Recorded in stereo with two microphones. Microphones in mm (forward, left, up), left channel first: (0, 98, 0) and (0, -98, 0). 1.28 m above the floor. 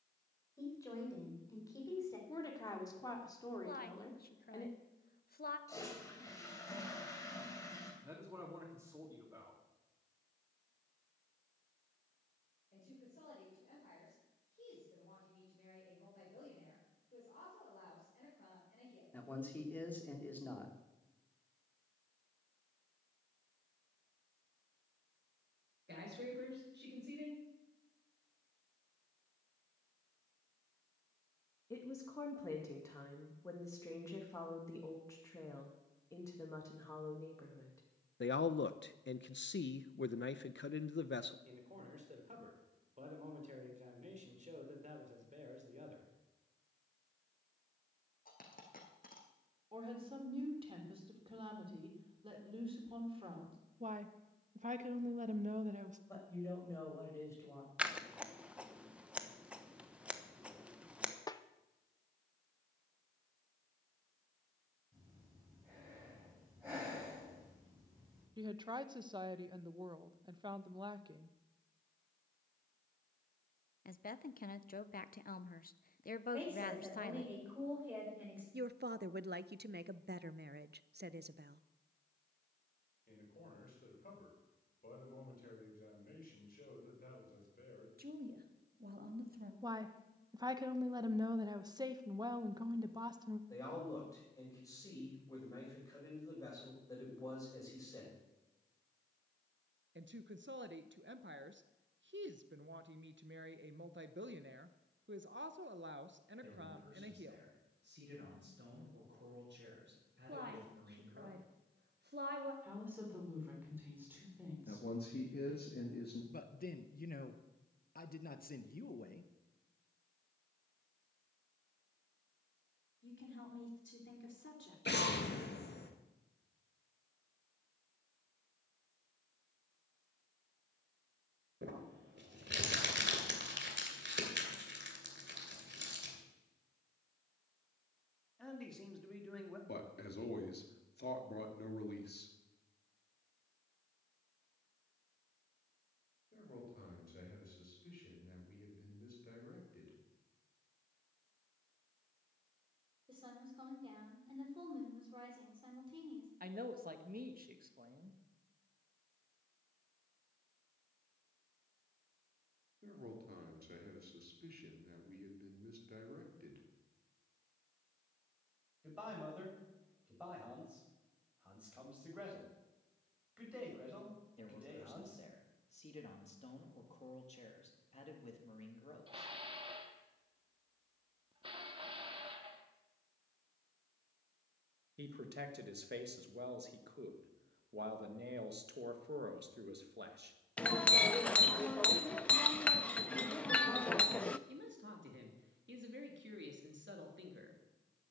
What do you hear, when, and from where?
0.6 s a woman speaking: 15° left (ahead or behind), 5.5 m
2.3 s a woman speaking: 20° left (ahead or behind), 3 m
3.6 s a woman speaking: 55° left (ahead or behind), 1.2 m
5.7 s a toilet flushing: 15° left (ahead or behind), 3 m
8.0 s a man speaking: 15° right (ahead or behind), 3 m
12.7 s a woman speaking: 50° left (ahead or behind), 5.5 m
19.1 s a man speaking: 10° left (ahead or behind), 3 m
25.9 s a man speaking: 65° right (ahead or behind), 5.5 m
31.7 s a woman speaking: 15° left (ahead or behind), 2 m
38.2 s a man speaking: 80° left, 0.6 m
41.5 s a man speaking: 40° right (ahead or behind), 3.5 m
48.2 s a dropped coin: 50° left (ahead or behind), 2.5 m
49.7 s a woman speaking: 30° right (ahead or behind), 3.5 m
53.8 s a woman speaking: 40° right (ahead or behind), 1.2 m
56.1 s a man speaking: 15° left (ahead or behind), 5 m
57.8 s scissors: 5° right (ahead or behind), 1.0 m
61.3 s a snare drum: 20° left (ahead or behind), 0.7 m
64.9 s breathing: 10° right (ahead or behind), 8 m
68.4 s a woman speaking: 25° right (ahead or behind), 0.8 m
73.8 s a woman speaking: 50° left (ahead or behind), 0.7 m
76.3 s a woman speaking: 10° right (ahead or behind), 5.5 m
78.5 s a woman speaking: 60° right (ahead or behind), 0.5 m
83.1 s a man speaking: 50° left (ahead or behind), 6 m
88.0 s a woman speaking: 55° right (ahead or behind), 1.8 m
89.6 s a woman speaking: 20° right (ahead or behind), 1.1 m
93.5 s a man speaking: 15° left (ahead or behind), 7.5 m
100.0 s a woman speaking: 85° right, 0.7 m
106.4 s a man speaking: 85° right, 6 m
110.3 s a woman speaking: 65° right (ahead or behind), 1.2 m
112.6 s a woman speaking: 10° right (ahead or behind), 4.5 m
114.7 s a man speaking: 60° left (ahead or behind), 1.8 m
116.3 s a man speaking: 55° left (ahead or behind), 1.1 m
123.0 s a woman speaking: 85° left, 4 m
124.8 s an explosion: 65° left (ahead or behind), 1.7 m
131.6 s crumpling: 70° right (ahead or behind), 2.5 m
138.4 s a man speaking: 5° left (ahead or behind), 2.5 m
139.7 s a man speaking: 65° left (ahead or behind), 2 m
146.3 s a man speaking: 55° left (ahead or behind), 6.5 m
153.1 s a woman speaking: 30° right (ahead or behind), 4.5 m
156.4 s a man speaking: 50° right (ahead or behind), 1.4 m
162.8 s a man speaking: 55° right (ahead or behind), 3.5 m
168.8 s a man speaking: 5° right (ahead or behind), 7 m
174.4 s a man speaking: 35° left (ahead or behind), 2.5 m
179.1 s dishes clattering: 30° right (ahead or behind), 1.3 m
185.0 s a man speaking: 65° right (ahead or behind), 1.8 m
190.6 s a clink: 5° left (ahead or behind), 0.6 m
194.5 s a man speaking: 80° right, 3 m